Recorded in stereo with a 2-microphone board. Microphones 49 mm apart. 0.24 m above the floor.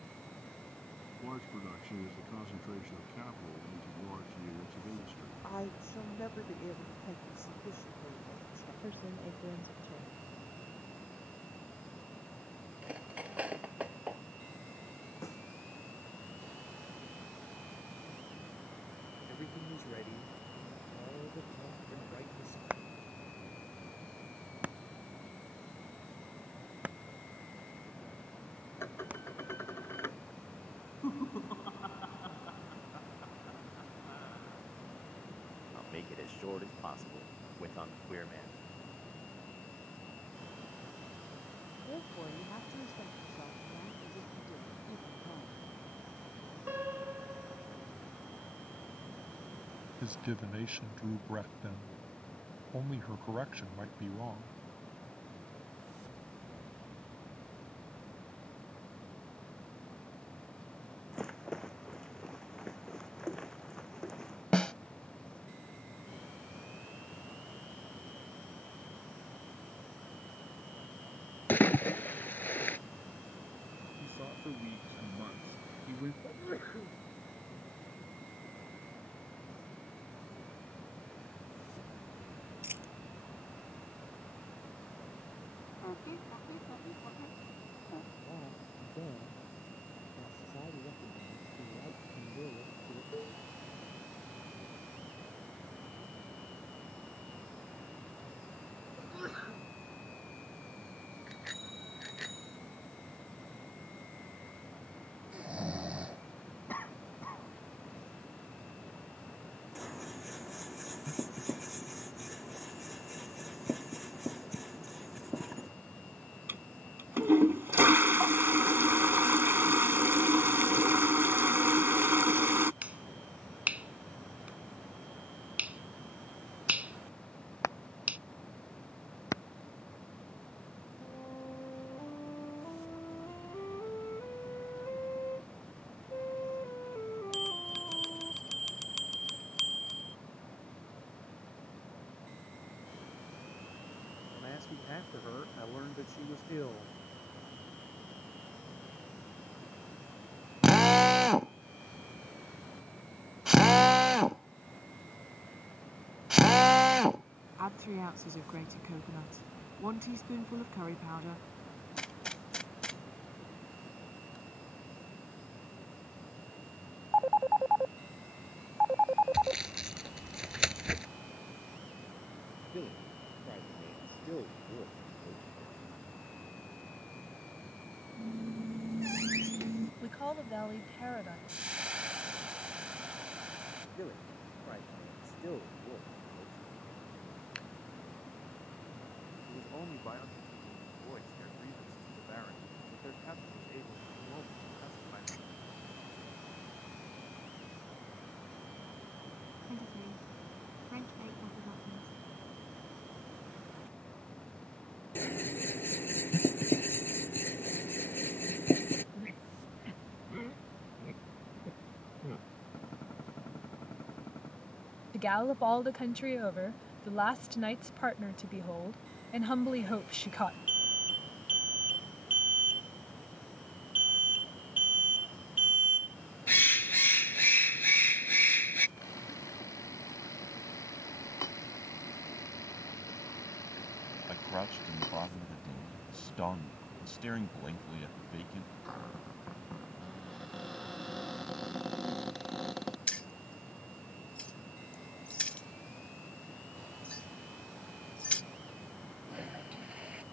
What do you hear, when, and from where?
1.2 s a man speaking: 10° right (ahead or behind)
5.4 s a woman speaking: 55° left (ahead or behind)
8.8 s a woman speaking: 40° right (ahead or behind)
12.8 s cutlery clinking: 30° right (ahead or behind)
15.2 s a snare drum: 75° left (ahead or behind)
19.3 s a man speaking: 60° left (ahead or behind)
22.7 s hammering: 30° right (ahead or behind)
28.8 s dishes clattering: 55° left (ahead or behind)
31.0 s laughter: 50° left (ahead or behind)
35.7 s a man speaking: 10° left (ahead or behind)
41.9 s a woman speaking: 80° left
46.7 s a piano: 45° right (ahead or behind)
50.0 s a man speaking: 25° right (ahead or behind)
61.1 s a rattle: 15° left (ahead or behind)
64.5 s a snare drum: 20° left (ahead or behind)
71.5 s a splash: 40° left (ahead or behind)
74.0 s a man speaking: 45° right (ahead or behind)
76.2 s a sneeze: 40° left (ahead or behind)
82.6 s a dropped coin: 50° right (ahead or behind)
85.8 s a squeak: 75° left (ahead or behind)
88.2 s a man speaking: 60° left (ahead or behind)
93.1 s a cowbell: 30° left (ahead or behind)
99.0 s a sneeze: 10° right (ahead or behind)
101.3 s a bicycle bell: centre (ahead or behind)
105.3 s snoring: 25° right (ahead or behind)
106.7 s a cough: 40° left (ahead or behind)
109.8 s scissors: centre (ahead or behind)
116.5 s a toilet flushing: 50° right (ahead or behind)
122.8 s a finger snap: 30° right (ahead or behind)
127.6 s hammering: 75° left (ahead or behind)
131.0 s a flute: 55° left (ahead or behind)
137.3 s a bell: 5° left (ahead or behind)
144.3 s a man speaking: 80° left
150.6 s a drill: 10° right (ahead or behind)
157.6 s a woman speaking: 55° right (ahead or behind)
162.0 s a gunshot: 20° left (ahead or behind)
167.1 s a phone ringing: 35° right (ahead or behind)
169.3 s sawing: 15° right (ahead or behind)
172.7 s a man speaking: 30° left (ahead or behind)
178.2 s a squeak: 90° right
180.0 s a woman speaking: 15° left (ahead or behind)
181.5 s frying: 25° right (ahead or behind)
184.0 s a man speaking: 80° left
187.6 s a finger snap: 20° left (ahead or behind)
189.5 s a man speaking: 85° left
195.3 s keys jangling: centre (ahead or behind)
199.7 s a woman speaking: 55° right (ahead or behind)
205.2 s scissors: 45° left (ahead or behind)
209.1 s a squeak: 5° left (ahead or behind)
212.7 s a gunshot: 90° left
215.1 s a woman speaking: 15° left (ahead or behind)
220.7 s an alarm: 25° right (ahead or behind)
226.5 s a bird: 45° left (ahead or behind)
229.0 s a camera shutter: 85° left
234.3 s a man speaking: 20° left (ahead or behind)
238.8 s a cupboard door: 5° left (ahead or behind)
243.1 s keys jangling: 25° left (ahead or behind)
249.3 s a toilet flushing: 25° right (ahead or behind)